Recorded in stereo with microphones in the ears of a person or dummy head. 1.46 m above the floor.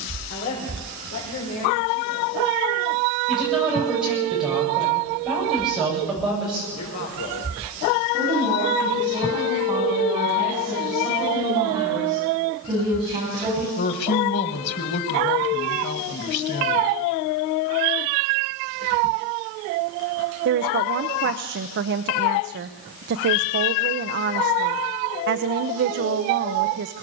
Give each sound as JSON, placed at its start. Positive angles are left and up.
{"t": 0.3, "sound": "a woman speaking", "side_deg": 50, "distance_m": 6.5}
{"t": 3.3, "sound": "a woman speaking", "side_deg": -5, "distance_m": 8.0}
{"t": 6.7, "sound": "a man speaking", "side_deg": 70, "distance_m": 5.0}
{"t": 8.1, "sound": "a woman speaking", "side_deg": -25, "distance_m": 10.0}
{"t": 13.8, "sound": "a woman speaking", "side_deg": 50, "distance_m": 2.0}
{"t": 20.4, "sound": "a woman speaking", "side_deg": -55, "distance_m": 0.8}